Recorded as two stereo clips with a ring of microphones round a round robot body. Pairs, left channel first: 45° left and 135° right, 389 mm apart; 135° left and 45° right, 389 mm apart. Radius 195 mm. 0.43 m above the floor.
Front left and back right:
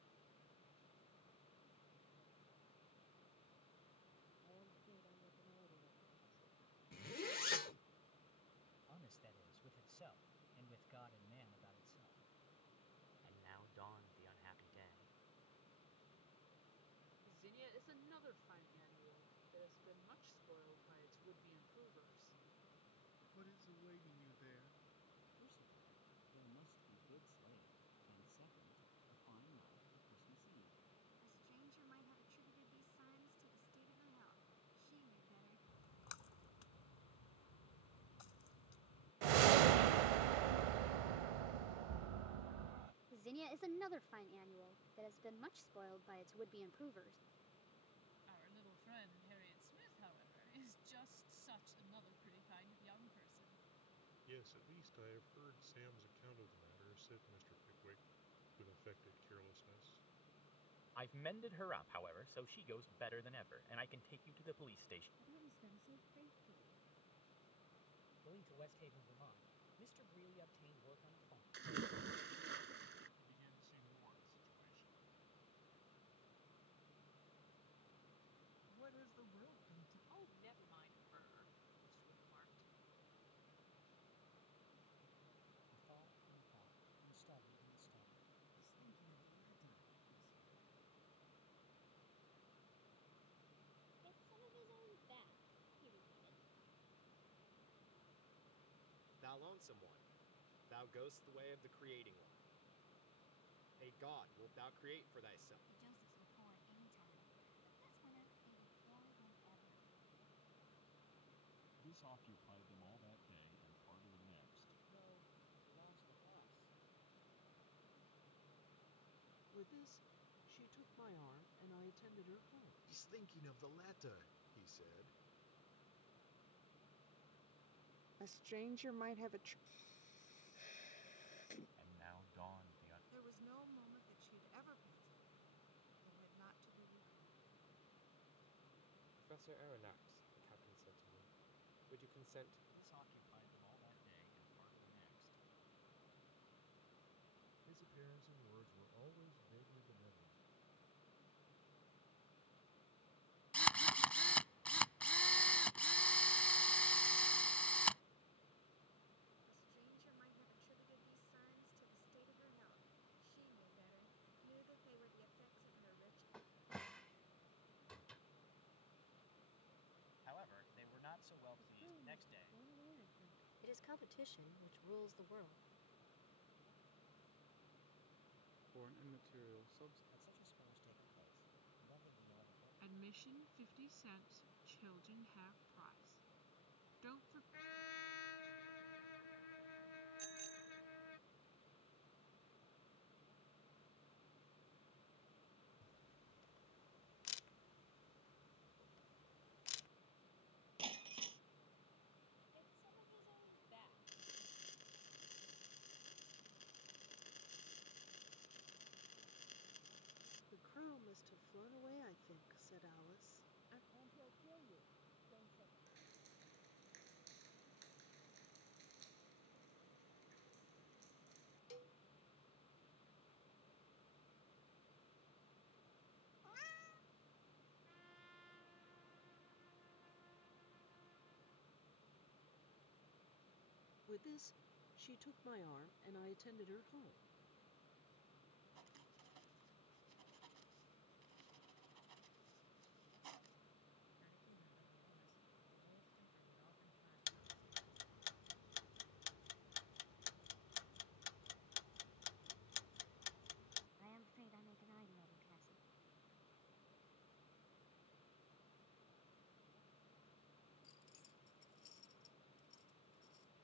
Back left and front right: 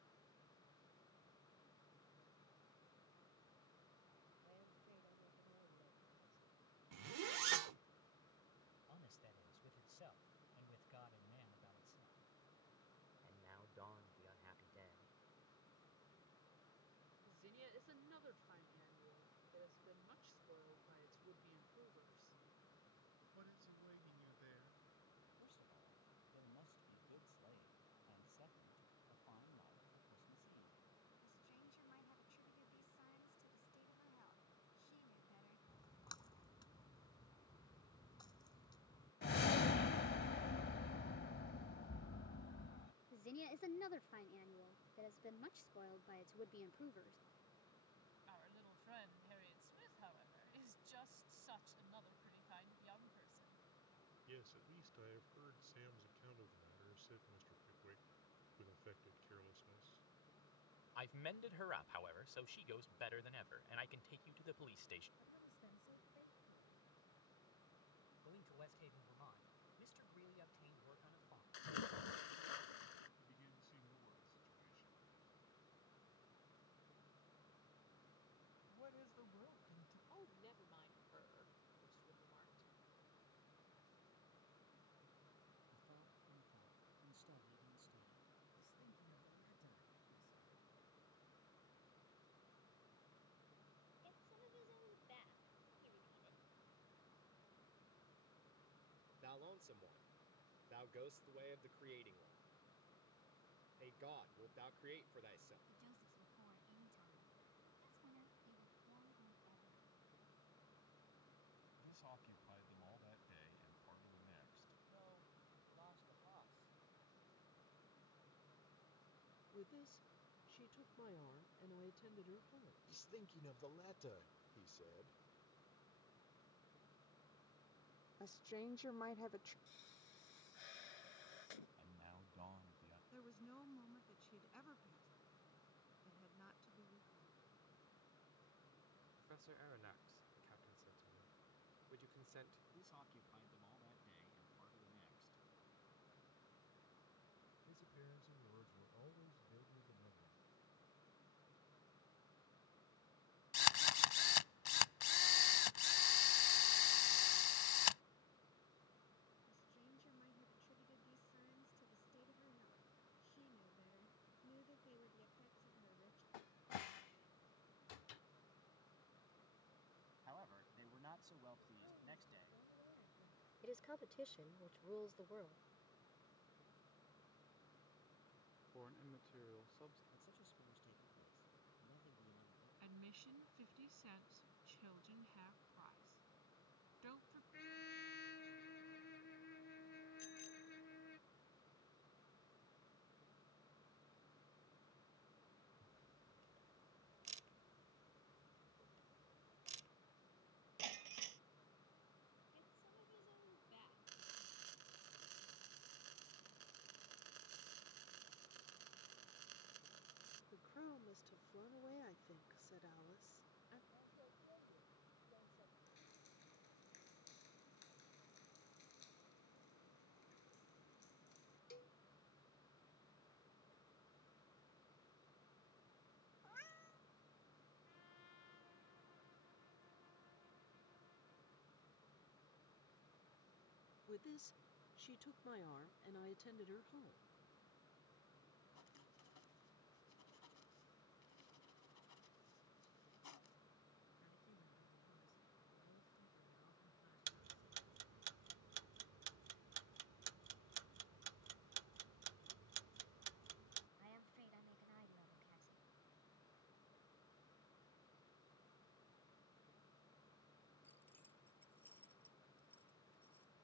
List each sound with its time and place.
4.4 s a woman speaking: 35° right
6.9 s a zipper: 20° right
8.9 s a man speaking: 135° left
13.2 s a man speaking: 125° right
17.2 s a woman speaking: 90° right
23.3 s a man speaking: 20° right
25.4 s a man speaking: 100° left
31.2 s a woman speaking: 170° left
35.7 s a splash: 55° left
39.2 s a whoosh: 160° right
43.1 s a woman speaking: 135° left
48.3 s a woman speaking: 70° right
54.3 s a man speaking: 85° right
61.0 s a man speaking: 130° left
65.2 s a woman speaking: 150° left
68.2 s a man speaking: 115° left
71.5 s a splash: 160° left
73.2 s a man speaking: 160° right
78.7 s a woman speaking: 95° left
80.1 s a woman speaking: 65° left
85.7 s a man speaking: 15° left
88.6 s a man speaking: 95° left
94.0 s a woman speaking: 145° left
99.2 s a man speaking: 100° right
105.7 s a woman speaking: 5° left
111.8 s a man speaking: 120° left
114.9 s a man speaking: 25° right
119.5 s a woman speaking: 75° left
122.9 s a man speaking: 65° left
128.2 s a woman speaking: 165° right
129.7 s a pop: 115° left
131.8 s a man speaking: 120° right
133.1 s a woman speaking: 135° right
139.2 s a man speaking: 70° right
142.7 s a man speaking: 45° left
147.7 s a man speaking: straight behind
153.5 s a drill: 130° left
159.5 s a woman speaking: 150° right
166.3 s a cupboard door: 135° left
170.3 s a man speaking: 35° left
171.6 s a woman speaking: 135° left
173.6 s a woman speaking: 50° left
178.7 s a man speaking: 140° right
180.1 s a man speaking: 75° left
182.8 s a woman speaking: 80° right
187.5 s a trumpet: 70° left
190.2 s a bicycle bell: 165° right
195.8 s a camera shutter: 30° left
200.8 s breaking glass: 55° right
202.5 s a woman speaking: 80° left
204.1 s frying: 25° right
210.5 s a woman speaking: 85° left
213.9 s a woman speaking: 140° left
215.9 s dripping: 175° right
221.7 s a cowbell: 65° left
226.4 s a cat meowing: 50° left
227.8 s a trumpet: 135° left
234.1 s a woman speaking: 90° left
238.8 s writing: 175° right
244.2 s a man speaking: 80° left
247.3 s ticking: 5° left
254.0 s a woman speaking: 50° right
260.8 s keys jangling: 50° left